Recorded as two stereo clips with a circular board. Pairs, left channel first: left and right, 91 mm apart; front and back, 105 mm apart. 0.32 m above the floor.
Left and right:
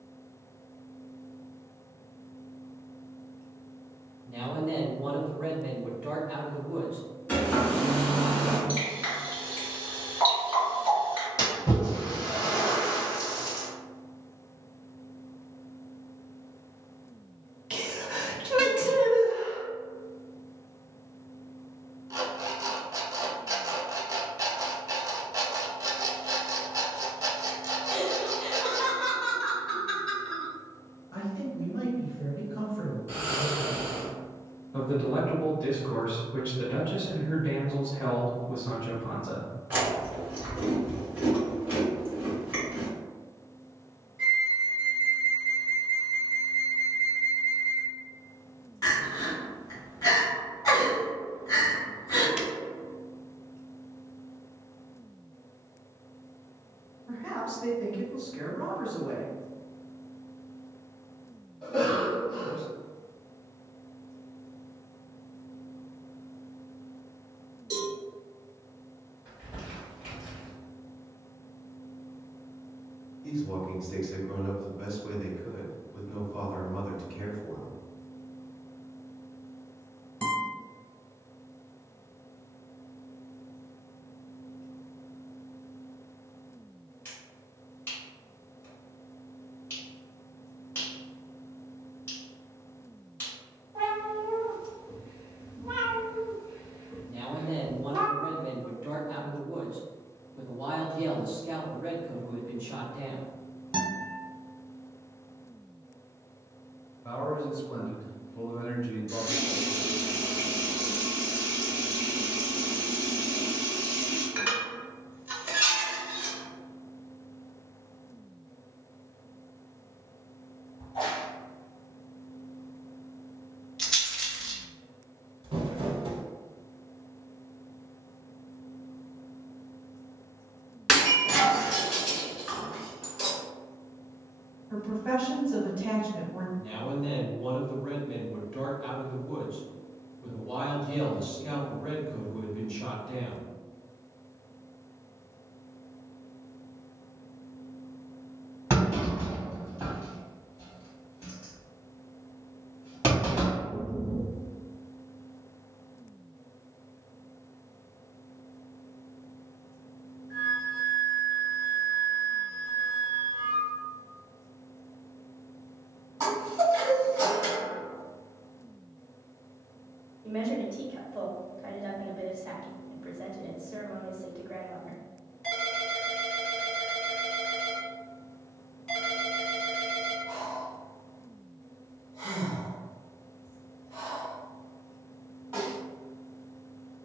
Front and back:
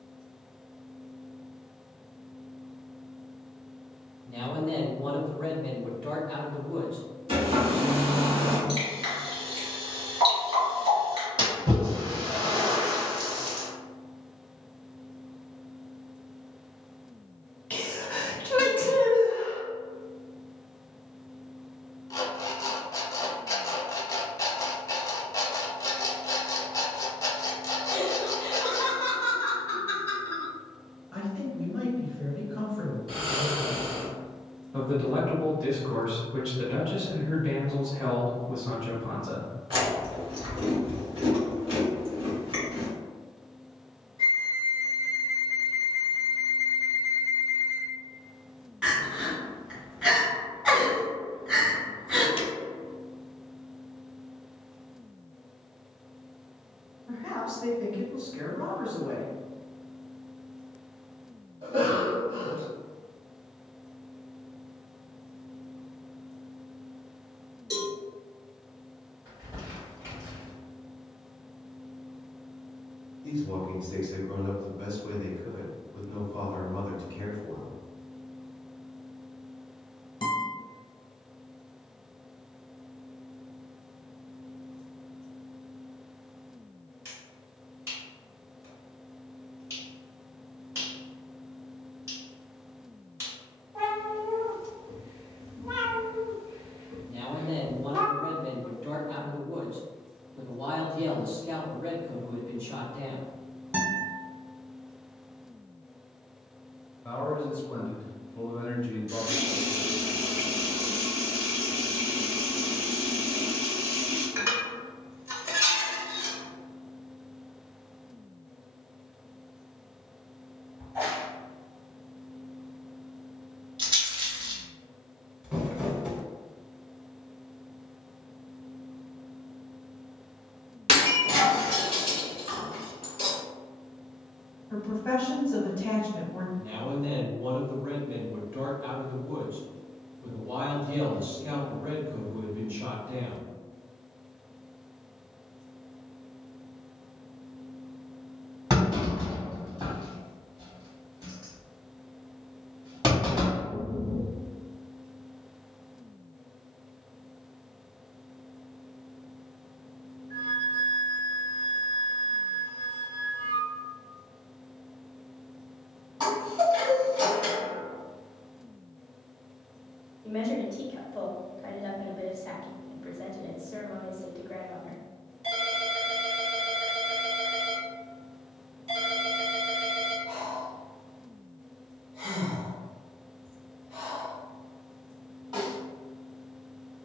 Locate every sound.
4.3 s a man speaking: 65° right, 0.9 m
7.3 s a hair dryer: 160° left, 0.9 m
8.7 s dripping: 160° right, 1.7 m
11.4 s a splash: 140° left, 1.2 m
17.7 s a sneeze: 35° right, 0.9 m
22.1 s an alarm clock: 50° right, 0.5 m
27.9 s laughter: 15° left, 1.1 m
31.1 s a man speaking: 100° left, 1.7 m
33.1 s snoring: 150° right, 1.6 m
34.7 s a man speaking: 115° left, 1.2 m
39.7 s chewing: 155° right, 1.7 m
44.2 s a flute: 165° right, 1.9 m
48.8 s crying: 105° left, 1.9 m
52.4 s breaking glass: 5° right, 0.6 m
57.1 s a man speaking: 125° left, 1.0 m
61.6 s a cough: 175° left, 1.7 m
67.7 s a cowbell: 130° right, 1.1 m
69.2 s crumpling: 160° right, 1.7 m
73.2 s a man speaking: straight behind, 1.9 m
80.2 s a guitar: 15° left, 0.9 m
87.0 s a finger snap: 140° left, 1.5 m
93.8 s a cat meowing: 125° right, 1.2 m
97.1 s a man speaking: 140° right, 1.3 m
103.7 s a guitar: 115° right, 0.6 m
107.0 s a man speaking: 60° left, 0.9 m
109.1 s a running tap: 130° right, 1.5 m
114.4 s dishes clattering: 140° right, 0.6 m
120.8 s a crack: 110° left, 1.1 m
123.8 s a rattle: 175° left, 0.6 m
125.4 s crumpling: 95° right, 0.6 m
130.9 s breaking glass: straight behind, 1.9 m
134.7 s a woman speaking: 50° right, 1.0 m
136.6 s a man speaking: 155° left, 0.9 m
148.7 s a clunk: 140° right, 2.0 m
153.7 s knocking: 150° right, 1.5 m
160.3 s a flute: 165° right, 1.8 m
166.2 s a chime: 140° right, 1.8 m
170.2 s a woman speaking: 85° right, 0.8 m
175.4 s a ringtone: 175° left, 1.3 m
180.3 s breathing: 100° left, 1.7 m
185.5 s a snare drum: 150° right, 1.6 m